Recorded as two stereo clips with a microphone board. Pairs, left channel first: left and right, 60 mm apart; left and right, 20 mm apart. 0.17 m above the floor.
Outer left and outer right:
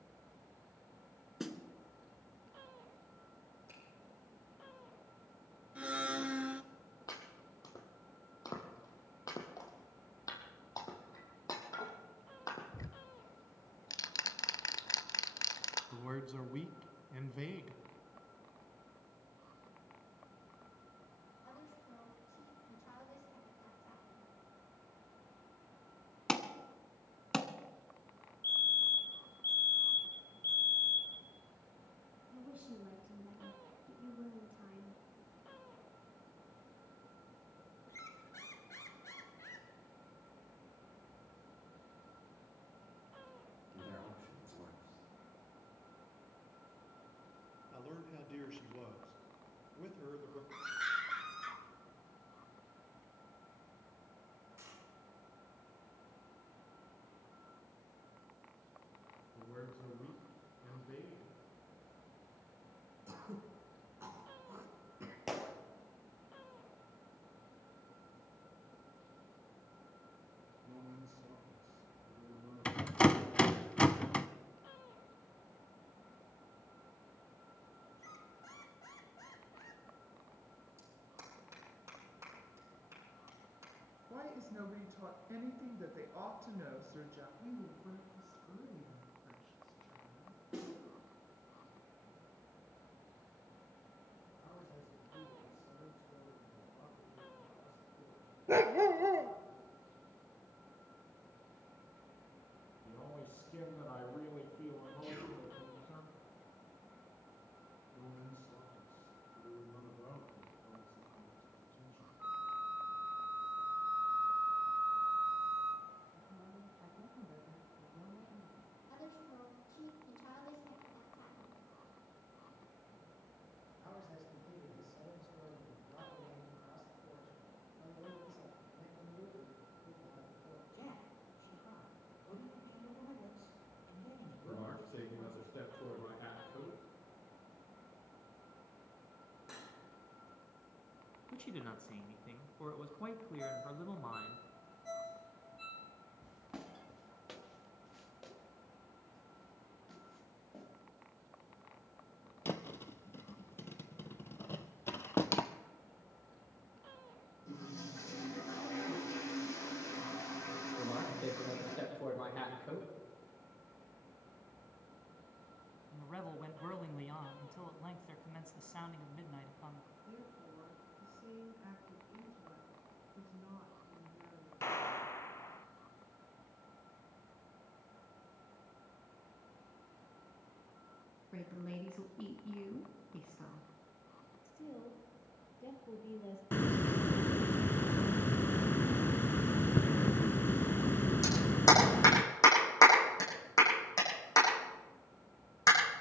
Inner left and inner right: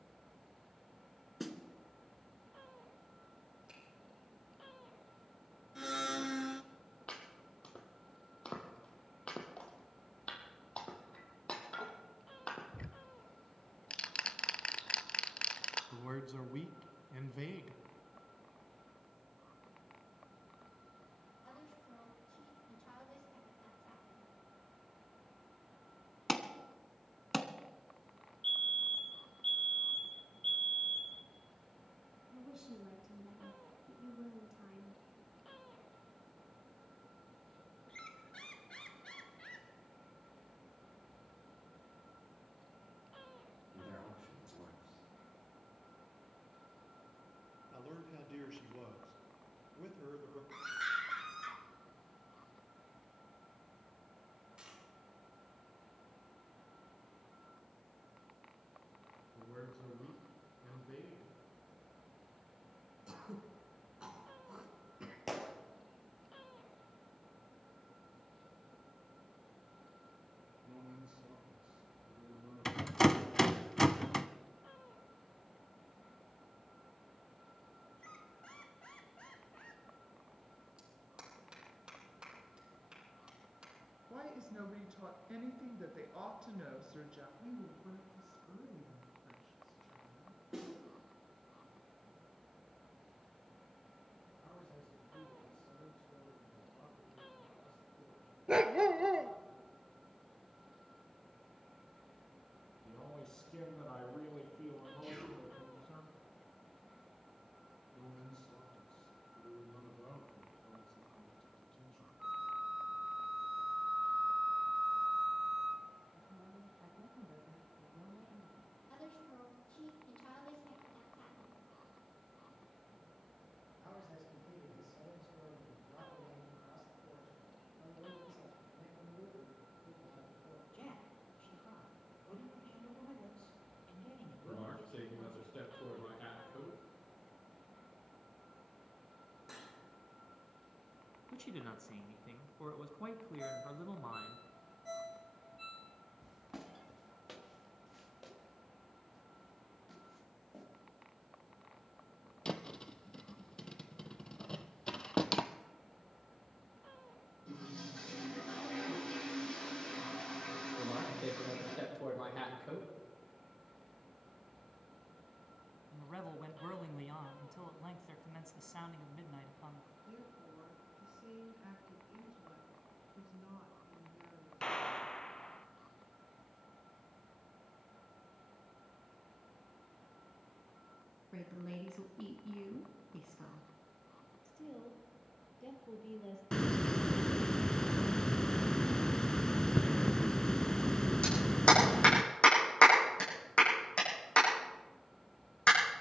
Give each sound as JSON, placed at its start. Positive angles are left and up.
{"t": 1.4, "sound": "a snare drum", "side_deg": -5, "distance_m": 1.5}
{"t": 3.7, "sound": "a finger snap", "side_deg": -45, "distance_m": 5.5}
{"t": 5.8, "sound": "a blender", "side_deg": -20, "distance_m": 0.8}
{"t": 7.1, "sound": "chopping", "side_deg": 70, "distance_m": 2.5}
{"t": 12.7, "sound": "ticking", "side_deg": 80, "distance_m": 0.5}
{"t": 15.9, "sound": "a man speaking", "side_deg": -10, "distance_m": 1.0}
{"t": 21.4, "sound": "a woman speaking", "side_deg": 55, "distance_m": 7.5}
{"t": 26.3, "sound": "an alarm", "side_deg": 10, "distance_m": 1.1}
{"t": 28.4, "sound": "a fire alarm", "side_deg": 50, "distance_m": 6.5}
{"t": 32.3, "sound": "a woman speaking", "side_deg": -25, "distance_m": 1.5}
{"t": 37.9, "sound": "a squeak", "side_deg": 55, "distance_m": 1.7}
{"t": 43.7, "sound": "a man speaking", "side_deg": -40, "distance_m": 5.0}
{"t": 47.7, "sound": "a man speaking", "side_deg": 10, "distance_m": 3.0}
{"t": 50.5, "sound": "a scream", "side_deg": -10, "distance_m": 3.0}
{"t": 54.6, "sound": "a dropped coin", "side_deg": -45, "distance_m": 6.0}
{"t": 59.4, "sound": "a man speaking", "side_deg": 25, "distance_m": 2.5}
{"t": 63.1, "sound": "throat clearing", "side_deg": -45, "distance_m": 2.0}
{"t": 65.3, "sound": "a gunshot", "side_deg": -5, "distance_m": 3.0}
{"t": 70.7, "sound": "a man speaking", "side_deg": -65, "distance_m": 2.5}
{"t": 72.7, "sound": "a rattle", "side_deg": 20, "distance_m": 0.6}
{"t": 78.0, "sound": "a squeak", "side_deg": 75, "distance_m": 1.4}
{"t": 80.8, "sound": "a clap", "side_deg": -50, "distance_m": 5.5}
{"t": 84.1, "sound": "a woman speaking", "side_deg": -50, "distance_m": 2.0}
{"t": 87.4, "sound": "a woman speaking", "side_deg": 0, "distance_m": 1.9}
{"t": 90.5, "sound": "a snare drum", "side_deg": -15, "distance_m": 9.5}
{"t": 94.4, "sound": "a man speaking", "side_deg": 65, "distance_m": 6.0}
{"t": 98.5, "sound": "a dog barking", "side_deg": -50, "distance_m": 0.8}
{"t": 102.8, "sound": "a man speaking", "side_deg": 30, "distance_m": 2.0}
{"t": 105.0, "sound": "whispering", "side_deg": 0, "distance_m": 8.0}
{"t": 107.9, "sound": "a man speaking", "side_deg": 35, "distance_m": 6.0}
{"t": 112.2, "sound": "a flute", "side_deg": -25, "distance_m": 2.0}
{"t": 116.1, "sound": "a woman speaking", "side_deg": -15, "distance_m": 6.0}
{"t": 118.9, "sound": "a woman speaking", "side_deg": 70, "distance_m": 6.5}
{"t": 123.8, "sound": "a man speaking", "side_deg": 5, "distance_m": 7.5}
{"t": 130.7, "sound": "a man speaking", "side_deg": 70, "distance_m": 5.0}
{"t": 134.4, "sound": "a man speaking", "side_deg": 70, "distance_m": 5.0}
{"t": 139.5, "sound": "cutlery clinking", "side_deg": -10, "distance_m": 5.0}
{"t": 141.3, "sound": "a man speaking", "side_deg": 20, "distance_m": 1.2}
{"t": 143.4, "sound": "a ringtone", "side_deg": 5, "distance_m": 2.5}
{"t": 146.2, "sound": "footsteps", "side_deg": -15, "distance_m": 2.0}
{"t": 152.4, "sound": "a thud", "side_deg": 40, "distance_m": 0.7}
{"t": 157.5, "sound": "a toilet flushing", "side_deg": 60, "distance_m": 7.5}
{"t": 160.8, "sound": "a man speaking", "side_deg": 30, "distance_m": 6.5}
{"t": 165.9, "sound": "a man speaking", "side_deg": 20, "distance_m": 1.1}
{"t": 170.1, "sound": "a woman speaking", "side_deg": -45, "distance_m": 2.5}
{"t": 174.6, "sound": "a gunshot", "side_deg": 50, "distance_m": 0.6}
{"t": 181.3, "sound": "a woman speaking", "side_deg": 20, "distance_m": 1.5}
{"t": 184.4, "sound": "a woman speaking", "side_deg": 40, "distance_m": 3.5}
{"t": 186.5, "sound": "a hiss", "side_deg": 40, "distance_m": 0.5}
{"t": 191.2, "sound": "a clap", "side_deg": 75, "distance_m": 8.0}